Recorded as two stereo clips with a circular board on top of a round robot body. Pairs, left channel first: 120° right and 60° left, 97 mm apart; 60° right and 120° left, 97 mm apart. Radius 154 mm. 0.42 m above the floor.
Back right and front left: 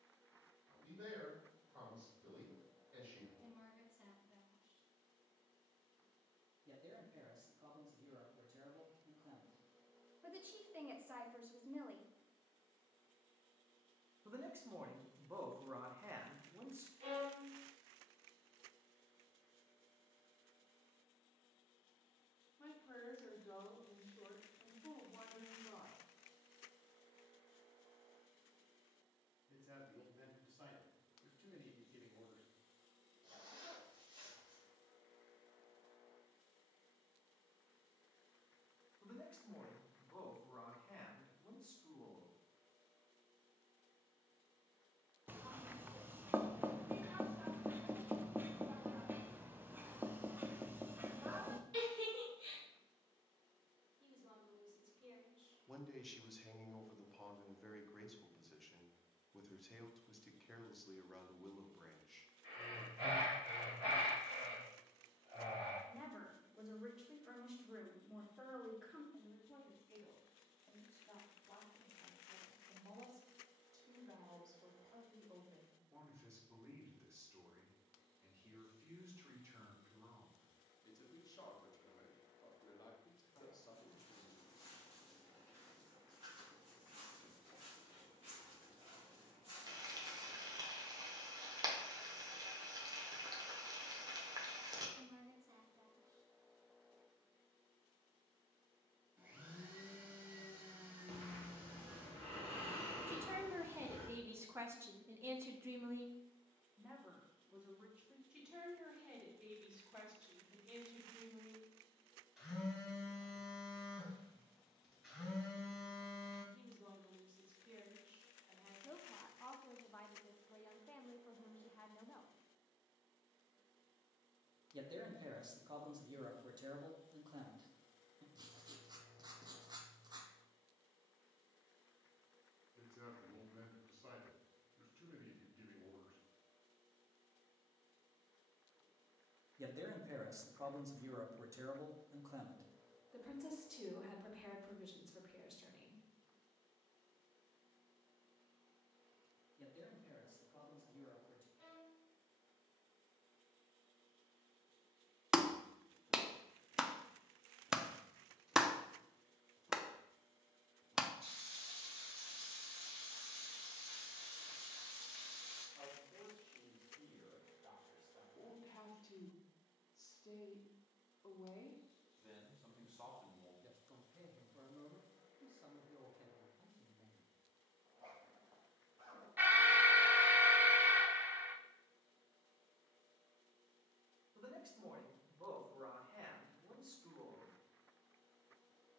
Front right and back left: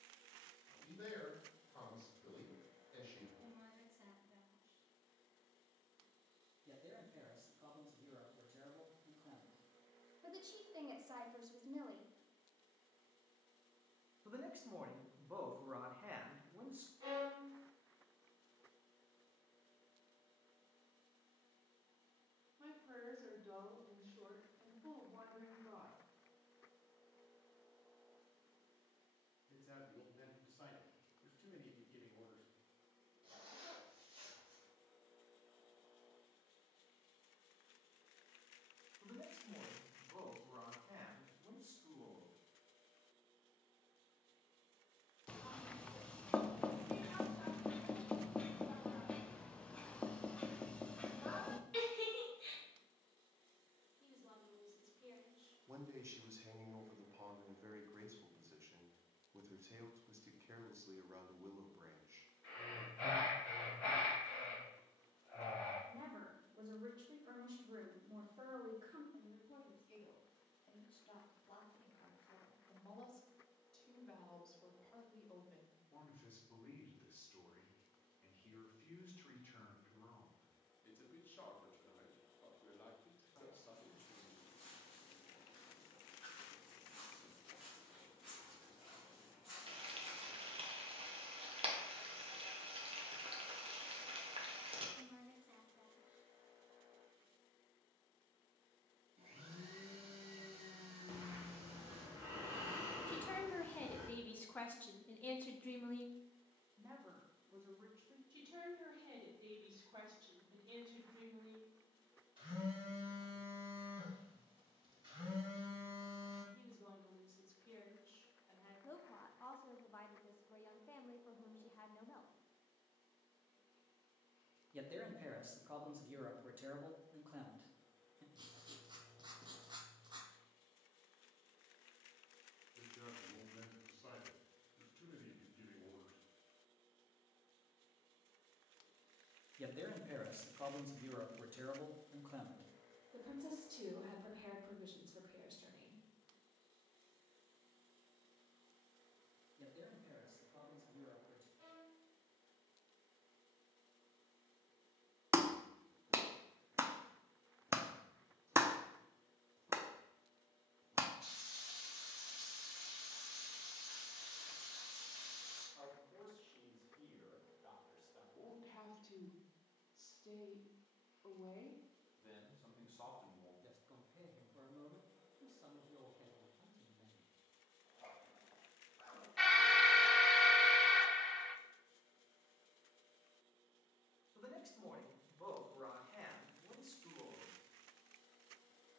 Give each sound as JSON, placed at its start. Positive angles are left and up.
{"t": 0.7, "sound": "a man speaking", "azimuth_deg": 10, "distance_m": 2.5}
{"t": 3.4, "sound": "a woman speaking", "azimuth_deg": 125, "distance_m": 1.4}
{"t": 6.7, "sound": "a man speaking", "azimuth_deg": 70, "distance_m": 1.1}
{"t": 10.2, "sound": "a woman speaking", "azimuth_deg": 120, "distance_m": 0.9}
{"t": 14.2, "sound": "a man speaking", "azimuth_deg": 80, "distance_m": 0.8}
{"t": 17.0, "sound": "a violin", "azimuth_deg": 70, "distance_m": 0.9}
{"t": 22.6, "sound": "a woman speaking", "azimuth_deg": 175, "distance_m": 1.4}
{"t": 29.5, "sound": "a man speaking", "azimuth_deg": 5, "distance_m": 2.5}
{"t": 33.2, "sound": "a zipper", "azimuth_deg": 95, "distance_m": 1.2}
{"t": 39.0, "sound": "a man speaking", "azimuth_deg": 165, "distance_m": 1.6}
{"t": 45.3, "sound": "knocking", "azimuth_deg": 10, "distance_m": 0.5}
{"t": 51.7, "sound": "a giggle", "azimuth_deg": 20, "distance_m": 2.5}
{"t": 54.0, "sound": "a woman speaking", "azimuth_deg": 35, "distance_m": 2.5}
{"t": 55.7, "sound": "a man speaking", "azimuth_deg": 150, "distance_m": 0.8}
{"t": 62.4, "sound": "breathing", "azimuth_deg": 20, "distance_m": 2.5}
{"t": 65.9, "sound": "a woman speaking", "azimuth_deg": 145, "distance_m": 1.8}
{"t": 69.1, "sound": "a woman speaking", "azimuth_deg": -55, "distance_m": 1.2}
{"t": 72.7, "sound": "a woman speaking", "azimuth_deg": 20, "distance_m": 1.4}
{"t": 75.9, "sound": "a man speaking", "azimuth_deg": 5, "distance_m": 1.6}
{"t": 80.8, "sound": "a man speaking", "azimuth_deg": -115, "distance_m": 1.1}
{"t": 83.3, "sound": "footsteps", "azimuth_deg": -115, "distance_m": 1.1}
{"t": 89.7, "sound": "frying", "azimuth_deg": 110, "distance_m": 0.8}
{"t": 95.0, "sound": "a woman speaking", "azimuth_deg": 60, "distance_m": 0.8}
{"t": 99.2, "sound": "a blender", "azimuth_deg": 135, "distance_m": 0.7}
{"t": 101.1, "sound": "breathing", "azimuth_deg": 65, "distance_m": 1.3}
{"t": 103.1, "sound": "a woman speaking", "azimuth_deg": 5, "distance_m": 0.9}
{"t": 106.8, "sound": "a woman speaking", "azimuth_deg": 120, "distance_m": 1.3}
{"t": 108.3, "sound": "a woman speaking", "azimuth_deg": 140, "distance_m": 1.8}
{"t": 112.4, "sound": "a phone buzzing", "azimuth_deg": 150, "distance_m": 1.9}
{"t": 116.5, "sound": "a woman speaking", "azimuth_deg": -10, "distance_m": 1.7}
{"t": 118.8, "sound": "a woman speaking", "azimuth_deg": -80, "distance_m": 0.7}
{"t": 124.7, "sound": "a man speaking", "azimuth_deg": 55, "distance_m": 1.0}
{"t": 128.3, "sound": "writing", "azimuth_deg": 95, "distance_m": 0.7}
{"t": 132.8, "sound": "a man speaking", "azimuth_deg": 0, "distance_m": 2.0}
{"t": 139.6, "sound": "a man speaking", "azimuth_deg": 70, "distance_m": 0.9}
{"t": 143.1, "sound": "a woman speaking", "azimuth_deg": 145, "distance_m": 1.5}
{"t": 149.6, "sound": "a man speaking", "azimuth_deg": 175, "distance_m": 1.9}
{"t": 151.6, "sound": "a violin", "azimuth_deg": 145, "distance_m": 1.5}
{"t": 155.3, "sound": "a clap", "azimuth_deg": 135, "distance_m": 0.5}
{"t": 161.2, "sound": "frying", "azimuth_deg": 35, "distance_m": 2.5}
{"t": 165.8, "sound": "a man speaking", "azimuth_deg": 25, "distance_m": 1.7}
{"t": 168.3, "sound": "a woman speaking", "azimuth_deg": -90, "distance_m": 0.9}
{"t": 172.2, "sound": "a man speaking", "azimuth_deg": -15, "distance_m": 1.3}
{"t": 173.6, "sound": "a man speaking", "azimuth_deg": 115, "distance_m": 0.9}
{"t": 177.8, "sound": "a zipper", "azimuth_deg": 15, "distance_m": 1.0}
{"t": 179.4, "sound": "an alarm", "azimuth_deg": 25, "distance_m": 0.6}
{"t": 184.3, "sound": "a man speaking", "azimuth_deg": 30, "distance_m": 1.6}